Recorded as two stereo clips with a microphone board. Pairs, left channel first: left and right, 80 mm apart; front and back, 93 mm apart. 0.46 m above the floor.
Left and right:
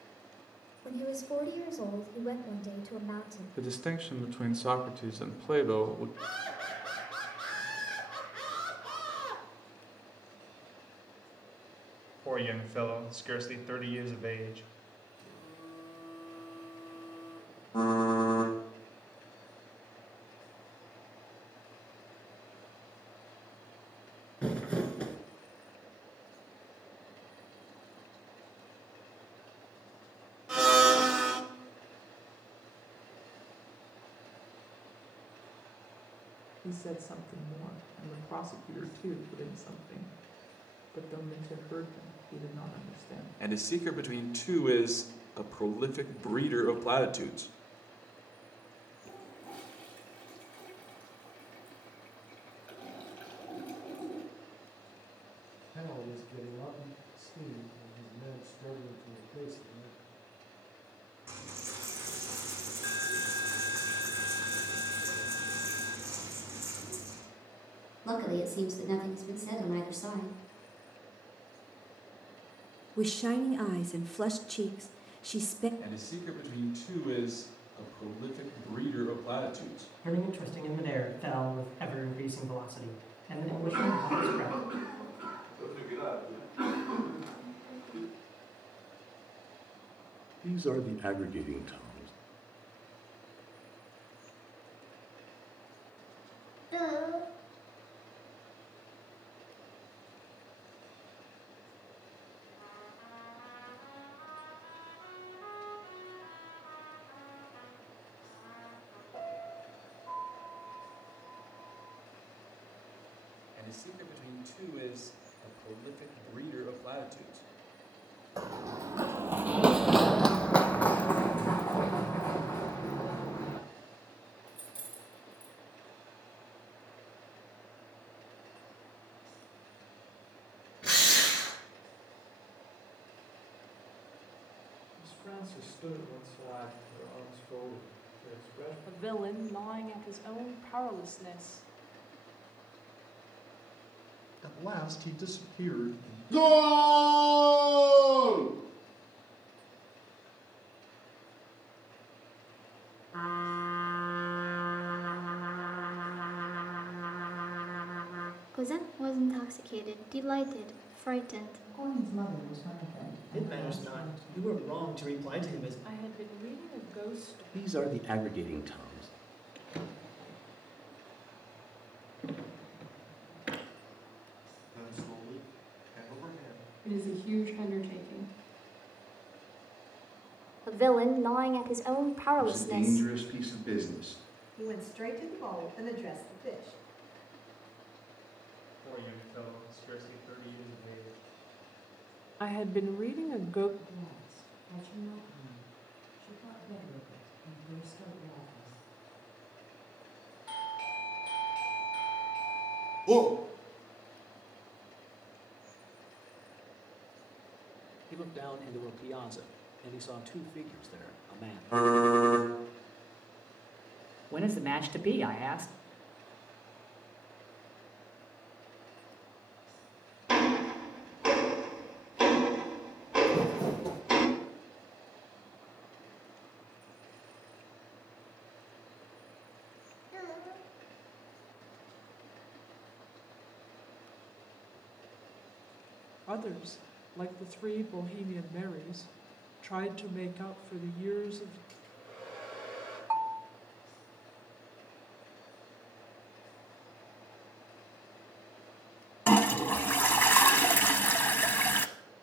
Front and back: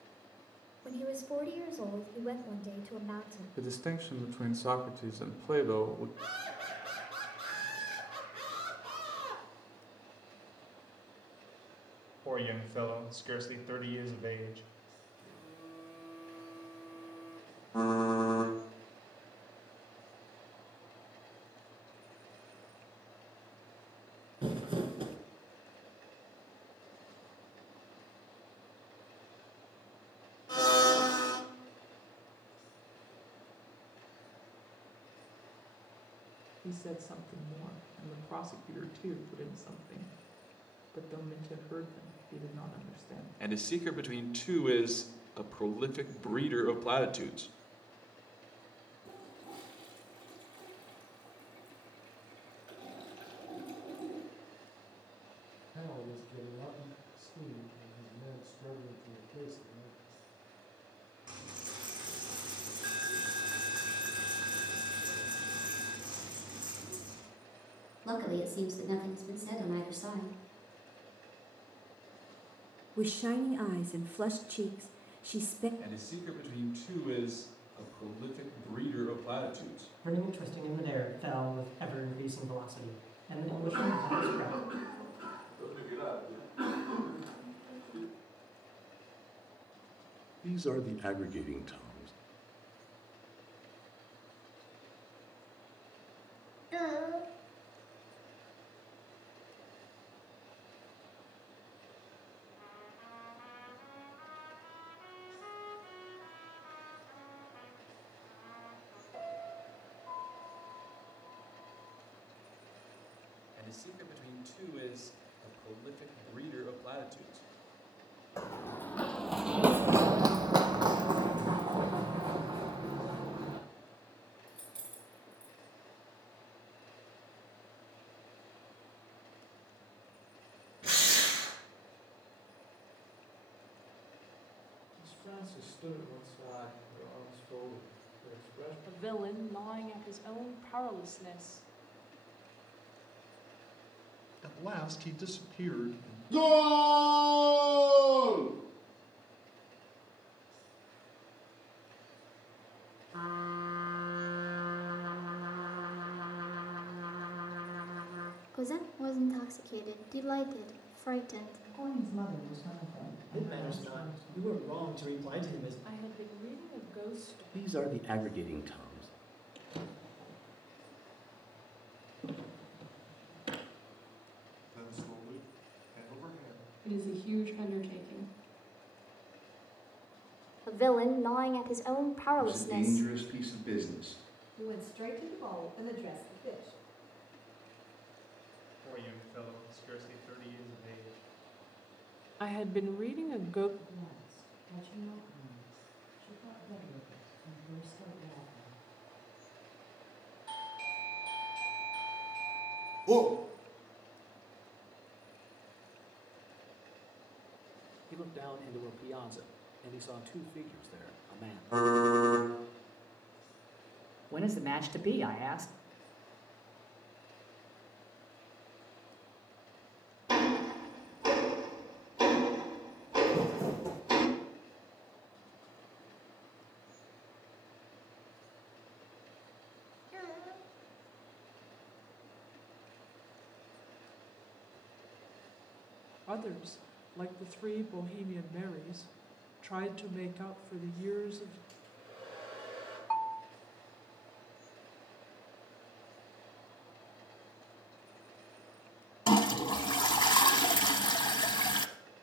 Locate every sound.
0.8 s a woman speaking: 115° left, 1.4 m
3.6 s a man speaking: 165° right, 0.9 m
6.2 s laughter: 170° left, 5.5 m
12.2 s a man speaking: 170° right, 1.8 m
15.2 s a phone buzzing: 105° left, 6.5 m
17.7 s typing on a keyboard: 85° left, 3.5 m
24.4 s crumpling: 165° left, 1.5 m
30.5 s a blender: 5° right, 1.3 m
36.6 s a woman speaking: 110° left, 1.2 m
43.4 s a man speaking: 70° left, 0.9 m
49.0 s a toilet flushing: 160° left, 3 m
55.7 s a man speaking: 145° left, 2.5 m
61.3 s a dropped coin: 150° right, 2.5 m
68.0 s a woman speaking: 140° left, 3.5 m
73.0 s a woman speaking: 170° left, 0.7 m
75.8 s a man speaking: 125° left, 2.5 m
80.0 s a man speaking: 160° left, 3.5 m
83.5 s a cough: 165° right, 4.5 m
90.4 s a man speaking: 100° right, 1.0 m
96.7 s a child speaking: 100° left, 2.5 m
102.6 s a trumpet: 90° left, 4 m
109.1 s a piano: 105° left, 6 m
113.5 s a man speaking: 135° right, 1.6 m
118.4 s running footsteps: 55° right, 0.8 m; by 123.6 s 145° left, 2.5 m
124.5 s keys jangling: 85° left, 3.5 m
130.8 s a drill: 165° left, 6 m
135.0 s a man speaking: 170° left, 6.5 m
138.9 s a woman speaking: 55° left, 1.0 m
144.4 s a man speaking: 85° left, 1.6 m
146.3 s a shout: 155° left, 5.5 m
153.1 s a trumpet: 150° left, 1.2 m
158.5 s a woman speaking: 20° right, 0.9 m
161.7 s a woman speaking: 90° left, 3 m
163.3 s a man speaking: straight behind, 1.9 m
165.8 s a woman speaking: 165° right, 1.7 m
167.5 s a man speaking: 145° right, 1.0 m
169.6 s a drawer: 165° right, 2.0 m
174.7 s a man speaking: 165° right, 3 m
176.8 s a woman speaking: 155° right, 3 m
180.7 s a woman speaking: 45° right, 0.9 m
182.4 s a man speaking: 165° right, 4.5 m
184.6 s a woman speaking: 175° left, 3 m
188.8 s a man speaking: 90° left, 2.5 m
192.4 s a woman speaking: 95° left, 0.7 m
193.8 s a woman speaking: 145° left, 5.5 m
200.5 s a doorbell: 165° right, 3 m
203.1 s a shout: 165° right, 1.3 m
208.1 s a man speaking: 145° left, 1.0 m
211.7 s typing on a keyboard: 155° left, 2 m
214.3 s a man speaking: 145° right, 1.1 m
220.3 s ticking: 165° right, 1.6 m
223.3 s crumpling: 120° left, 3.5 m
230.1 s a child speaking: 110° left, 1.3 m
236.3 s a woman speaking: 135° left, 0.9 m
241.7 s a hair dryer: 170° left, 4 m
243.1 s a bell: 60° right, 0.6 m
249.3 s a toilet flushing: 25° left, 0.6 m